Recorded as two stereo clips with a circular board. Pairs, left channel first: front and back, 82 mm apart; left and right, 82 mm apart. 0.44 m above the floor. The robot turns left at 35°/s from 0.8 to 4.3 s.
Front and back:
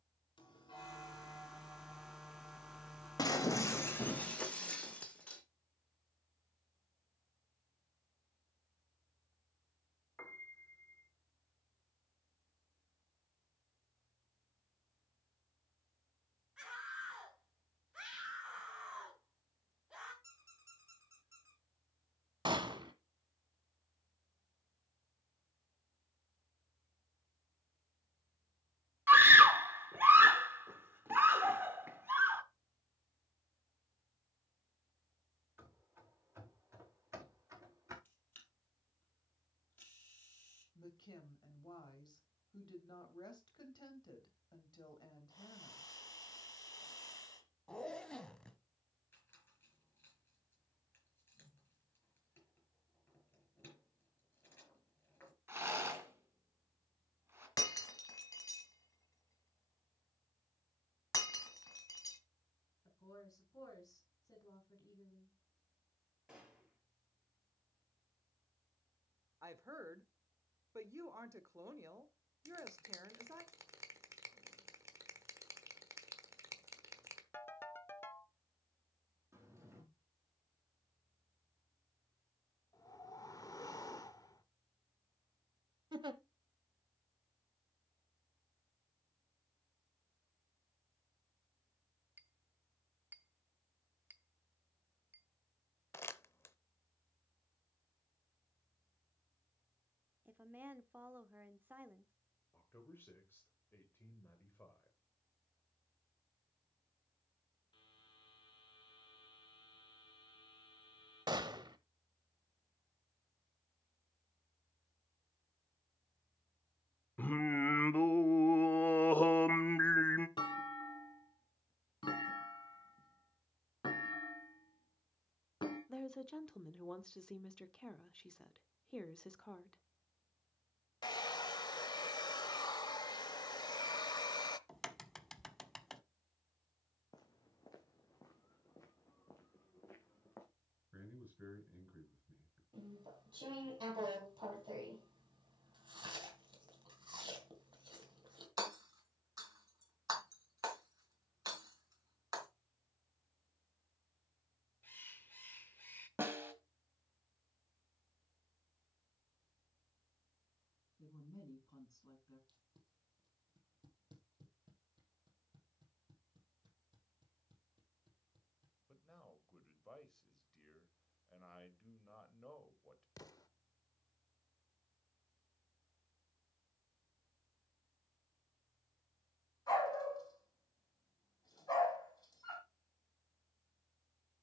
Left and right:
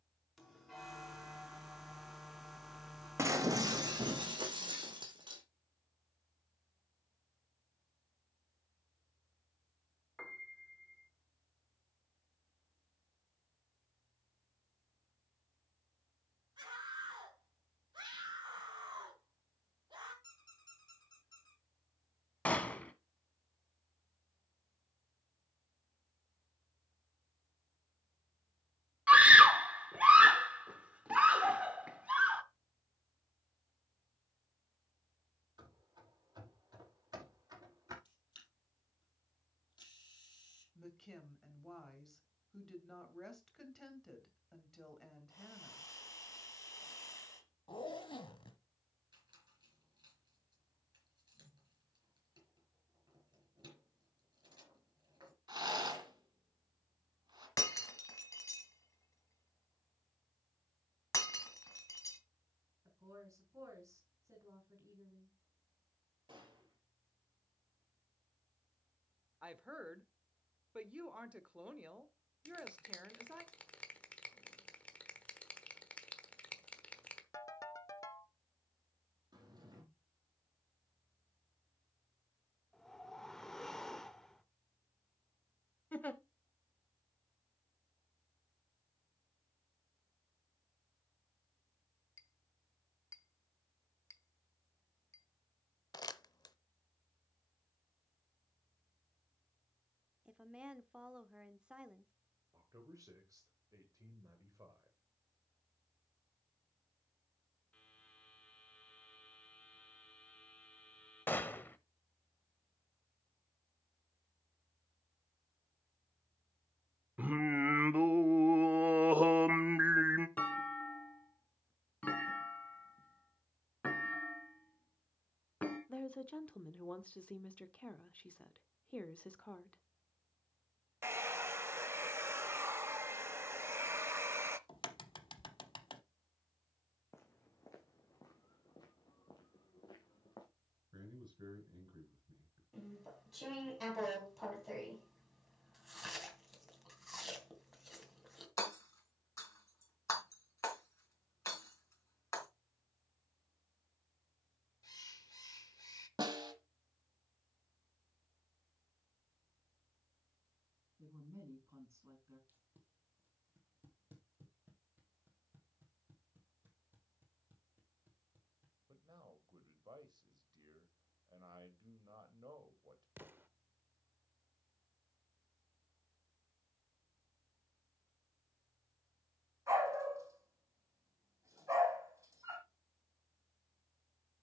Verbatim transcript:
McKim and Wise, who did not rest contented until Aunt Hannah. Of course, of course, said Lawford eagerly. I've heard, but you aren't a colonial. You're as Karen as I... If a man follow her in silence. October sixth, eighteen ninety-five. There's a gentleman who wants to see Mister Kara, she said. Here's his card. Granny was very angry with me. Chewing apple part three. There were many punts like that. But now good advice is dear, and I do not know what...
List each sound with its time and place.
0.4 s a bell: straight ahead, 4.5 m; by 3.1 s 80° right, 4.5 m
3.2 s breaking glass: 35° right, 1.5 m; by 5.4 s 75° right, 1.5 m
10.2 s a piano: 10° left, 1.3 m
16.6 s a scream: 100° right, 3 m
20.2 s a squeak: 125° left, 3 m
22.4 s a gunshot: 160° left, 1.1 m
29.1 s a scream: 150° right, 0.9 m
35.6 s running footsteps: 115° right, 4.5 m; by 38.0 s 130° right, 3.5 m
38.0 s a camera shutter: 65° left, 4 m
40.8 s a woman speaking: 5° left, 2.5 m
45.3 s a hiss: 40° left, 1.7 m
47.7 s a zipper: 80° left, 1.1 m
49.1 s a squeak: 65° right, 4.5 m
55.5 s a rattle: 120° right, 2 m
57.6 s breaking glass: 40° left, 1.6 m
62.9 s a woman speaking: 40° right, 5.5 m
66.3 s a gunshot: 100° right, 4.5 m
69.4 s a woman speaking: 160° right, 1.0 m
72.5 s a finger snap: 155° left, 1.1 m
77.3 s a ringtone: 55° left, 0.6 m
79.3 s a drawer: 120° right, 4 m
82.7 s a whoosh: 5° left, 0.8 m
85.9 s a giggle: 160° left, 0.8 m
92.2 s a clink: 125° left, 0.8 m
95.9 s crumpling: 55° left, 0.6 m
100.2 s a woman speaking: 150° right, 0.7 m
102.5 s a man speaking: 55° right, 1.7 m
107.7 s a buzzer: 15° left, 2.5 m
111.3 s a gunshot: 155° left, 0.8 m
117.2 s singing: 40° right, 0.7 m
120.4 s a clunk: 20° left, 2 m
125.9 s a woman speaking: 55° left, 0.7 m
131.0 s a hair dryer: 30° right, 0.5 m
134.7 s a crack: 85° left, 0.8 m
137.1 s footsteps: 35° left, 1.5 m; by 140.5 s 60° left, 3 m
140.9 s a man speaking: 115° right, 5.5 m
142.7 s chewing: straight behind, 2.5 m
148.6 s hammering: 140° left, 3.5 m
154.8 s a bird: 60° left, 0.7 m
156.2 s a snare drum: 120° right, 1.4 m
161.0 s a woman speaking: 35° right, 5.5 m
162.5 s tape being pulled: 155° right, 2.5 m
168.9 s a man speaking: 85° right, 1.8 m
173.2 s an explosion: 30° right, 0.6 m
179.7 s a dog barking: 35° right, 5 m